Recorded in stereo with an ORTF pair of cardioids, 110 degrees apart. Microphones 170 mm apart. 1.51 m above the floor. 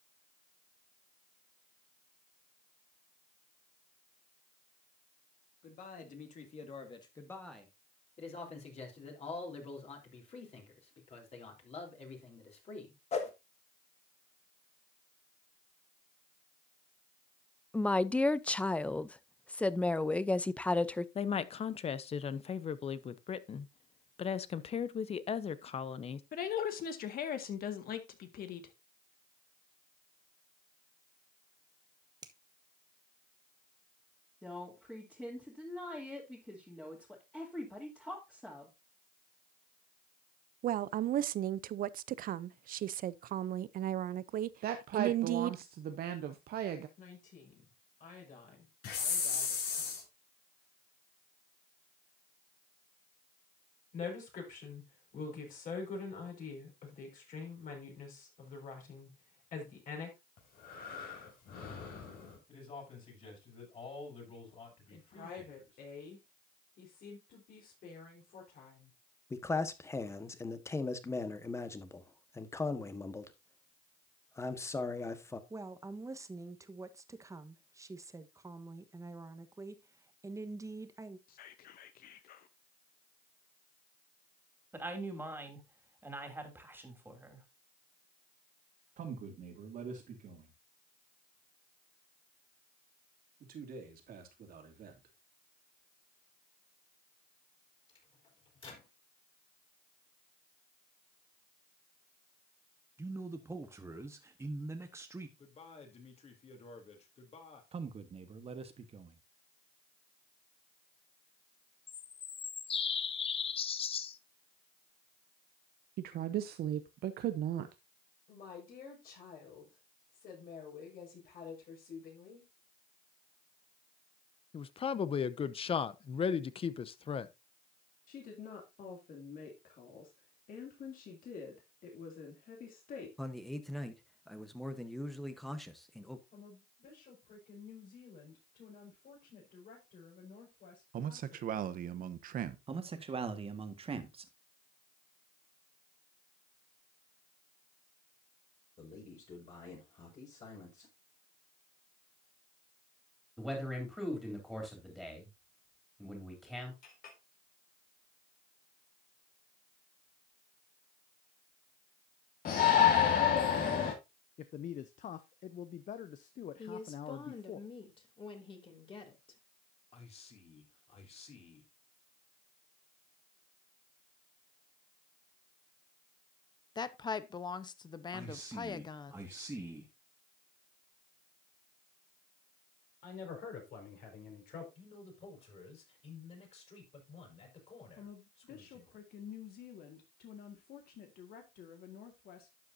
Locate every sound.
5.6 s a man speaking: 55° left, 3 m; by 7.8 s 10° right, 1.5 m
8.2 s a man speaking: 40° left, 4 m
13.1 s a whoosh: 40° left, 1.8 m
17.7 s a woman speaking: 10° left, 0.6 m
21.1 s a woman speaking: 35° left, 0.9 m
26.3 s a woman speaking: 60° left, 1.9 m
32.2 s a finger snap: 25° right, 1.0 m
34.4 s a woman speaking: 5° left, 2.5 m
40.6 s a woman speaking: 55° right, 0.6 m
44.6 s a woman speaking: 65° right, 0.9 m
47.0 s a woman speaking: 50° left, 6 m
48.8 s a hiss: 70° left, 5.5 m
53.9 s a woman speaking: 50° left, 5.5 m
60.4 s breathing: 65° left, 4.5 m
62.5 s a man speaking: 45° left, 6.5 m
64.9 s a woman speaking: 60° left, 4.5 m
69.3 s a man speaking: 15° left, 1.4 m
75.5 s a woman speaking: 20° right, 1.2 m
81.3 s whispering: 60° left, 0.8 m
84.7 s a woman speaking: 10° right, 3 m
89.0 s a man speaking: 60° right, 2.5 m
93.4 s a man speaking: 60° right, 3 m
97.9 s a microwave: 35° left, 5 m
103.0 s a man speaking: 15° right, 1.2 m
105.4 s a man speaking: 40° left, 3.5 m
107.7 s a man speaking: 35° right, 1.3 m
111.9 s a bird: 35° left, 0.8 m
116.0 s a woman speaking: 70° right, 0.8 m
118.3 s a woman speaking: 60° left, 6 m
124.5 s a man speaking: 35° left, 0.8 m
128.1 s a woman speaking: 55° left, 2.5 m
133.2 s a man speaking: straight ahead, 1.1 m
136.3 s a woman speaking: 55° left, 5.5 m
140.9 s a man speaking: 60° right, 1.0 m
142.7 s a man speaking: 35° right, 1.7 m
148.8 s a man speaking: 45° left, 5.5 m
153.4 s a man speaking: straight ahead, 3 m
156.8 s a clink: 55° left, 3.5 m
162.4 s a shout: 55° left, 2.5 m
164.4 s a man speaking: 50° left, 0.8 m
166.6 s a woman speaking: 30° left, 3 m
169.9 s a man speaking: 40° left, 3.5 m
176.8 s a woman speaking: 25° left, 0.9 m
178.1 s a man speaking: 10° right, 1.9 m
183.0 s a man speaking: 65° left, 5.5 m
184.8 s a man speaking: 40° left, 6 m
188.0 s a woman speaking: 65° left, 1.8 m